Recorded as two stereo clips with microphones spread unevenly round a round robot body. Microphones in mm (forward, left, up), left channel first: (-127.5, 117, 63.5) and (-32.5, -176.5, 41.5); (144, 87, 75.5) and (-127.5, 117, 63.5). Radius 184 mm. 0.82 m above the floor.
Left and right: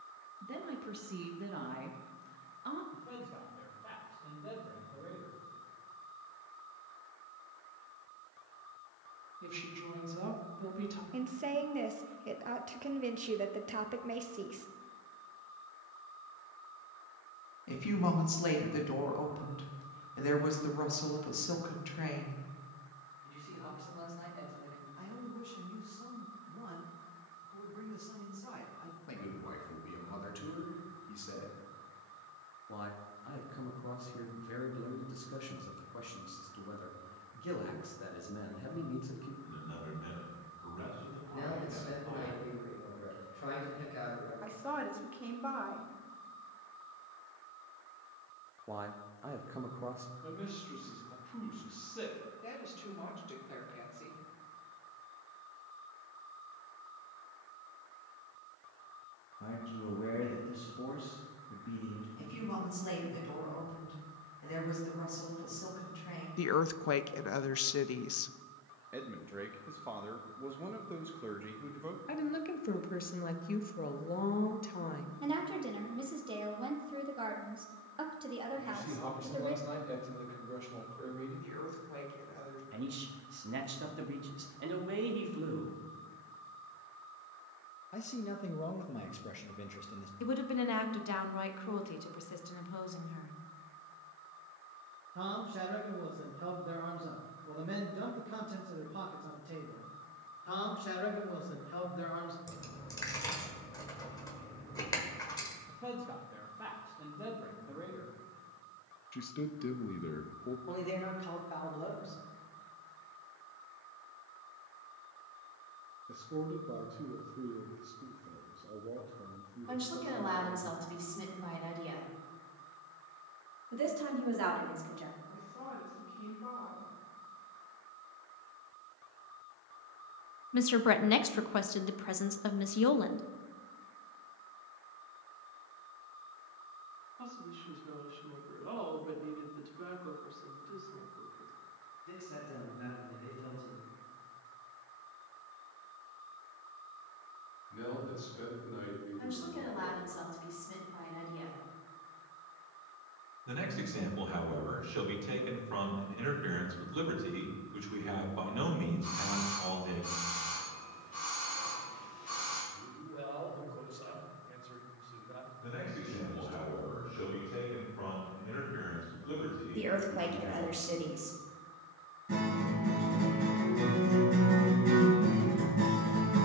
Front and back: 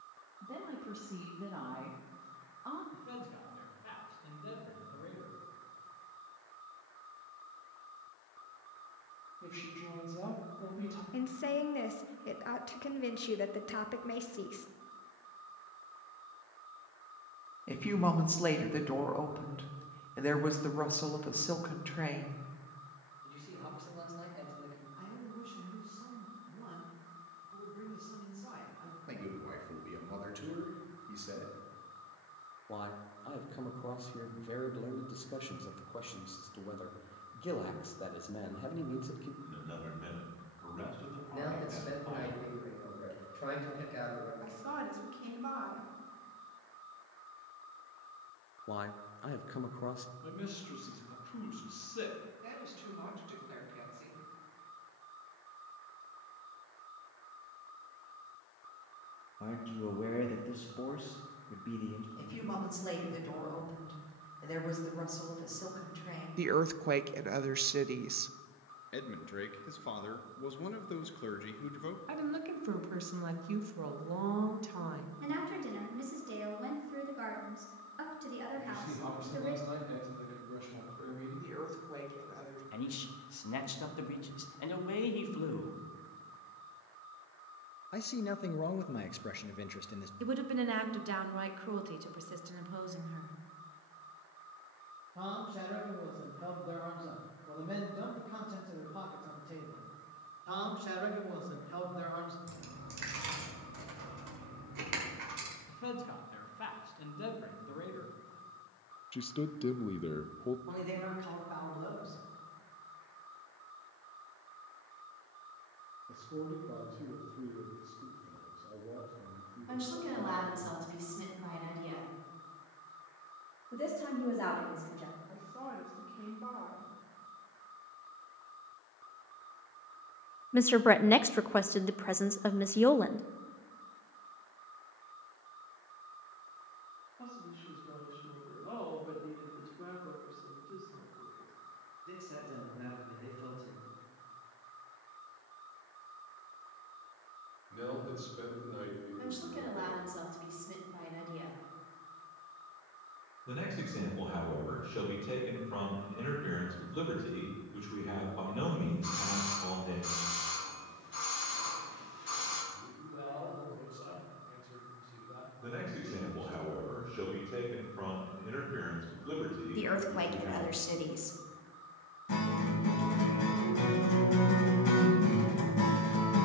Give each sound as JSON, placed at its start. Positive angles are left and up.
{"t": 0.4, "sound": "a woman speaking", "azimuth_deg": -115, "distance_m": 1.1}
{"t": 2.9, "sound": "a man speaking", "azimuth_deg": 30, "distance_m": 3.0}
{"t": 9.4, "sound": "a woman speaking", "azimuth_deg": -90, "distance_m": 1.8}
{"t": 11.1, "sound": "a woman speaking", "azimuth_deg": -30, "distance_m": 0.7}
{"t": 17.7, "sound": "a woman speaking", "azimuth_deg": 80, "distance_m": 1.1}
{"t": 23.2, "sound": "a man speaking", "azimuth_deg": 100, "distance_m": 5.0}
{"t": 25.0, "sound": "a man speaking", "azimuth_deg": -95, "distance_m": 3.0}
{"t": 29.1, "sound": "a man speaking", "azimuth_deg": 130, "distance_m": 1.7}
{"t": 32.7, "sound": "a man speaking", "azimuth_deg": 65, "distance_m": 1.4}
{"t": 39.4, "sound": "a man speaking", "azimuth_deg": 85, "distance_m": 5.0}
{"t": 41.3, "sound": "a man speaking", "azimuth_deg": 50, "distance_m": 4.0}
{"t": 44.4, "sound": "a woman speaking", "azimuth_deg": -155, "distance_m": 1.8}
{"t": 48.7, "sound": "a man speaking", "azimuth_deg": 0, "distance_m": 0.7}
{"t": 50.2, "sound": "a man speaking", "azimuth_deg": 20, "distance_m": 2.0}
{"t": 52.4, "sound": "a woman speaking", "azimuth_deg": 175, "distance_m": 2.5}
{"t": 59.4, "sound": "a man speaking", "azimuth_deg": 55, "distance_m": 1.1}
{"t": 62.2, "sound": "a woman speaking", "azimuth_deg": 70, "distance_m": 4.5}
{"t": 66.4, "sound": "a woman speaking", "azimuth_deg": 135, "distance_m": 0.5}
{"t": 68.9, "sound": "a man speaking", "azimuth_deg": 0, "distance_m": 0.7}
{"t": 72.1, "sound": "a woman speaking", "azimuth_deg": 170, "distance_m": 1.0}
{"t": 75.2, "sound": "a woman speaking", "azimuth_deg": -145, "distance_m": 1.8}
{"t": 78.6, "sound": "a man speaking", "azimuth_deg": -160, "distance_m": 3.0}
{"t": 81.4, "sound": "a woman speaking", "azimuth_deg": 100, "distance_m": 2.5}
{"t": 82.7, "sound": "a man speaking", "azimuth_deg": -15, "distance_m": 1.0}
{"t": 87.9, "sound": "a man speaking", "azimuth_deg": 40, "distance_m": 0.7}
{"t": 90.2, "sound": "a woman speaking", "azimuth_deg": 140, "distance_m": 1.0}
{"t": 95.2, "sound": "a man speaking", "azimuth_deg": -115, "distance_m": 1.3}
{"t": 100.5, "sound": "a man speaking", "azimuth_deg": 150, "distance_m": 2.0}
{"t": 102.5, "sound": "a dropped coin", "azimuth_deg": -175, "distance_m": 1.9}
{"t": 105.7, "sound": "a man speaking", "azimuth_deg": 5, "distance_m": 1.4}
{"t": 109.1, "sound": "a man speaking", "azimuth_deg": 60, "distance_m": 0.6}
{"t": 110.7, "sound": "a man speaking", "azimuth_deg": 180, "distance_m": 2.5}
{"t": 116.1, "sound": "a man speaking", "azimuth_deg": -125, "distance_m": 1.1}
{"t": 119.7, "sound": "a woman speaking", "azimuth_deg": -145, "distance_m": 5.0}
{"t": 123.7, "sound": "a woman speaking", "azimuth_deg": -85, "distance_m": 2.0}
{"t": 125.3, "sound": "a woman speaking", "azimuth_deg": 80, "distance_m": 2.0}
{"t": 130.5, "sound": "a woman speaking", "azimuth_deg": 75, "distance_m": 0.5}
{"t": 137.2, "sound": "a woman speaking", "azimuth_deg": -85, "distance_m": 2.0}
{"t": 142.1, "sound": "a man speaking", "azimuth_deg": 135, "distance_m": 2.5}
{"t": 147.7, "sound": "a man speaking", "azimuth_deg": 105, "distance_m": 5.0}
{"t": 149.2, "sound": "a woman speaking", "azimuth_deg": 115, "distance_m": 4.0}
{"t": 153.5, "sound": "a man speaking", "azimuth_deg": -80, "distance_m": 2.5}
{"t": 159.0, "sound": "a doorbell", "azimuth_deg": 40, "distance_m": 3.0}
{"t": 162.7, "sound": "a man speaking", "azimuth_deg": -125, "distance_m": 4.0}
{"t": 165.6, "sound": "a man speaking", "azimuth_deg": 95, "distance_m": 3.0}
{"t": 169.8, "sound": "a woman speaking", "azimuth_deg": -10, "distance_m": 1.3}
{"t": 172.3, "sound": "a guitar", "azimuth_deg": -5, "distance_m": 1.5}